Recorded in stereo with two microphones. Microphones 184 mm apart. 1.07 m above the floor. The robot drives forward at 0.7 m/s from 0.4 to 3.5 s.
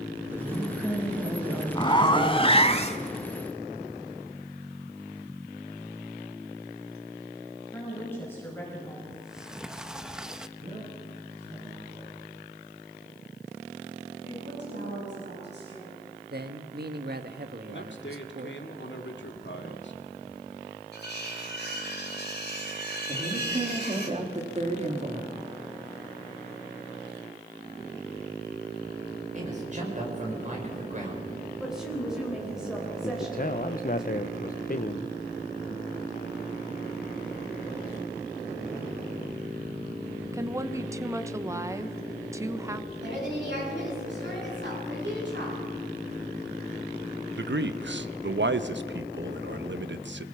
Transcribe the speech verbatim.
Then, leaning rather heavily on Next day it came on a richer piles. The hand held out the third envelope. Amos jumped up from the pine to the ground. But soon resuming his self-possession. You can tell, I was not there at his opinion. Can one be too much alive? Too happy? Better than any argument is the story of itself. But give it a try. The Greeks, the wisest people in our limited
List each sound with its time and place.
0.3 s a woman speaking: 10° right (ahead or behind), 4.5 m
1.8 s a zipper: 25° left (ahead or behind), 1.7 m; by 3.1 s 40° left (ahead or behind), 1.1 m
7.7 s a woman speaking: 10° left (ahead or behind), 4.5 m
9.1 s a sliding door: 5° right (ahead or behind), 0.7 m
10.6 s a man speaking: 55° right (ahead or behind), 8.5 m
14.2 s a woman speaking: 75° right (ahead or behind), 6 m
16.3 s a man speaking: 60° right (ahead or behind), 1.4 m
17.7 s a man speaking: 80° left, 2.0 m
20.9 s cutlery clinking: 65° left (ahead or behind), 3 m
23.1 s a woman speaking: 35° right (ahead or behind), 2.5 m
29.3 s a man speaking: 40° right (ahead or behind), 5.5 m
31.6 s a woman speaking: 5° right (ahead or behind), 4 m
33.0 s a man speaking: 50° left (ahead or behind), 0.5 m
40.3 s a woman speaking: 15° right (ahead or behind), 1.1 m
43.0 s a woman speaking: 75° right (ahead or behind), 10 m
47.4 s a man speaking: 80° right, 0.9 m